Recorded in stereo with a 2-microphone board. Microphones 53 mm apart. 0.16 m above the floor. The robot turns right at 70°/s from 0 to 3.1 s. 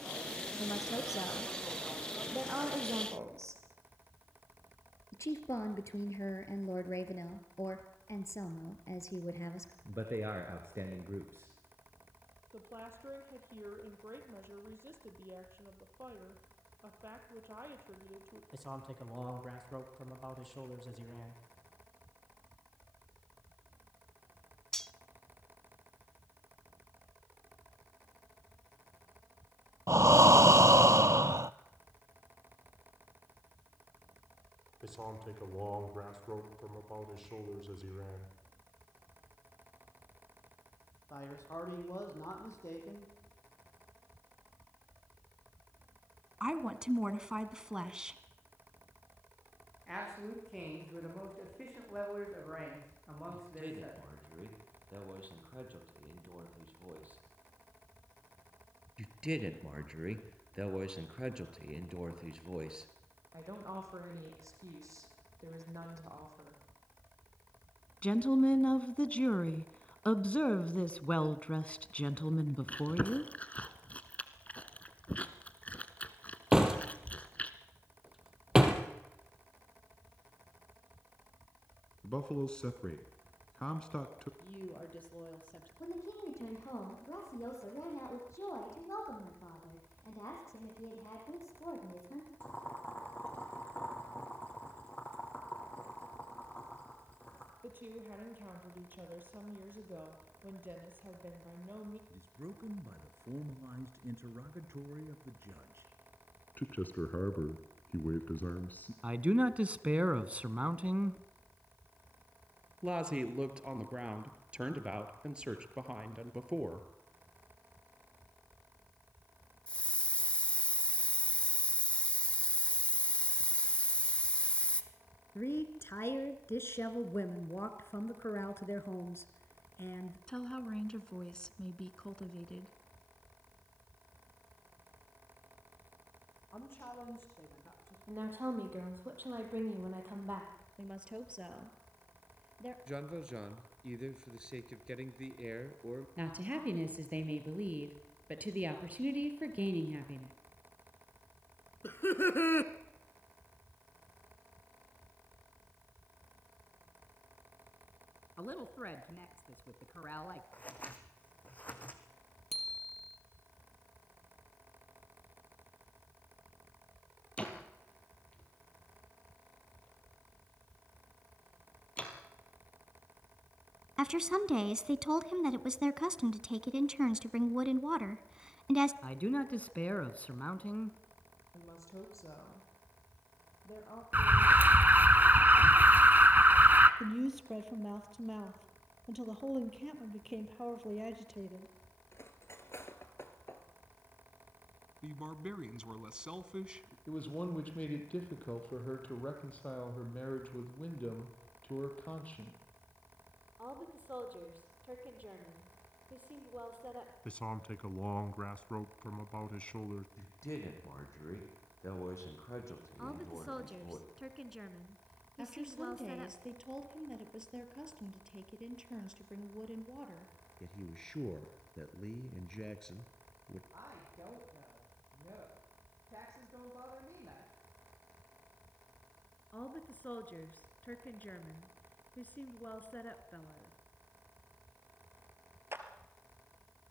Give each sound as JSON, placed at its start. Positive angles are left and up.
{"t": 0.6, "sound": "a woman speaking", "azimuth_deg": 70, "distance_m": 5.0}
{"t": 5.1, "sound": "a woman speaking", "side_deg": 65, "distance_m": 2.5}
{"t": 9.8, "sound": "a man speaking", "side_deg": -50, "distance_m": 2.5}
{"t": 12.5, "sound": "a woman speaking", "side_deg": -45, "distance_m": 4.0}
{"t": 18.5, "sound": "a man speaking", "side_deg": 0, "distance_m": 5.0}
{"t": 24.7, "sound": "cutlery clinking", "side_deg": 10, "distance_m": 0.6}
{"t": 29.9, "sound": "breathing", "side_deg": -70, "distance_m": 0.7}
{"t": 34.8, "sound": "a man speaking", "side_deg": -10, "distance_m": 6.0}
{"t": 41.1, "sound": "a man speaking", "side_deg": 65, "distance_m": 6.0}
{"t": 46.4, "sound": "a woman speaking", "side_deg": -15, "distance_m": 1.7}
{"t": 49.9, "sound": "a man speaking", "side_deg": 0, "distance_m": 10.0}
{"t": 53.3, "sound": "a man speaking", "side_deg": -30, "distance_m": 6.0}
{"t": 59.0, "sound": "a man speaking", "side_deg": -15, "distance_m": 3.0}
{"t": 63.3, "sound": "a woman speaking", "side_deg": -80, "distance_m": 7.0}
{"t": 68.0, "sound": "a woman speaking", "side_deg": 25, "distance_m": 1.1}
{"t": 72.7, "sound": "chewing", "side_deg": 30, "distance_m": 1.7}
{"t": 76.5, "sound": "a door slam", "side_deg": -15, "distance_m": 3.5}
{"t": 82.0, "sound": "a man speaking", "side_deg": 20, "distance_m": 1.3}
{"t": 84.4, "sound": "a woman speaking", "side_deg": 30, "distance_m": 5.5}
{"t": 85.8, "sound": "a woman speaking", "side_deg": 65, "distance_m": 9.5}
{"t": 92.4, "sound": "boiling", "side_deg": 30, "distance_m": 7.0}
{"t": 97.6, "sound": "a woman speaking", "side_deg": -35, "distance_m": 4.5}
{"t": 102.1, "sound": "a man speaking", "side_deg": -55, "distance_m": 2.0}
{"t": 106.6, "sound": "a man speaking", "side_deg": 35, "distance_m": 1.5}
{"t": 109.0, "sound": "a man speaking", "side_deg": -25, "distance_m": 1.1}
{"t": 112.8, "sound": "a woman speaking", "side_deg": -20, "distance_m": 2.5}
{"t": 119.7, "sound": "a hiss", "side_deg": 25, "distance_m": 1.4}
{"t": 125.3, "sound": "a woman speaking", "side_deg": 55, "distance_m": 2.5}
{"t": 130.3, "sound": "a woman speaking", "side_deg": 15, "distance_m": 1.6}
{"t": 136.5, "sound": "a woman speaking", "side_deg": 45, "distance_m": 9.0}
{"t": 138.1, "sound": "a woman speaking", "side_deg": -40, "distance_m": 6.0}
{"t": 140.8, "sound": "a woman speaking", "side_deg": -20, "distance_m": 3.5}
{"t": 142.9, "sound": "a man speaking", "side_deg": -15, "distance_m": 2.0}
{"t": 146.2, "sound": "a woman speaking", "side_deg": -25, "distance_m": 3.5}
{"t": 151.8, "sound": "laughter", "side_deg": 45, "distance_m": 1.5}
{"t": 158.4, "sound": "a woman speaking", "side_deg": 40, "distance_m": 1.4}
{"t": 160.5, "sound": "scissors", "side_deg": 30, "distance_m": 2.5}
{"t": 162.5, "sound": "a bicycle bell", "side_deg": 5, "distance_m": 3.0}
{"t": 167.4, "sound": "a door slam", "side_deg": 25, "distance_m": 3.5}
{"t": 174.0, "sound": "a woman speaking", "side_deg": -10, "distance_m": 1.1}
{"t": 179.0, "sound": "a man speaking", "side_deg": 30, "distance_m": 1.3}
{"t": 181.5, "sound": "a woman speaking", "side_deg": 75, "distance_m": 5.5}
{"t": 184.1, "sound": "an alarm", "side_deg": -35, "distance_m": 1.3}
{"t": 187.0, "sound": "a woman speaking", "side_deg": -5, "distance_m": 3.5}
{"t": 192.1, "sound": "cutlery clinking", "side_deg": 55, "distance_m": 1.9}
{"t": 195.0, "sound": "a man speaking", "side_deg": -15, "distance_m": 1.3}
{"t": 197.1, "sound": "a man speaking", "side_deg": 25, "distance_m": 4.5}
{"t": 203.6, "sound": "a woman speaking", "side_deg": -30, "distance_m": 5.5}
{"t": 207.2, "sound": "a man speaking", "side_deg": 25, "distance_m": 1.0}
{"t": 210.2, "sound": "a man speaking", "side_deg": 65, "distance_m": 5.5}
{"t": 213.0, "sound": "a woman speaking", "side_deg": -5, "distance_m": 2.0}
{"t": 215.4, "sound": "a woman speaking", "side_deg": -15, "distance_m": 4.0}
{"t": 220.6, "sound": "a man speaking", "side_deg": 10, "distance_m": 2.0}
{"t": 223.7, "sound": "a woman speaking", "side_deg": -60, "distance_m": 6.5}
{"t": 229.5, "sound": "a woman speaking", "side_deg": 30, "distance_m": 2.5}
{"t": 235.7, "sound": "a clap", "side_deg": -50, "distance_m": 2.5}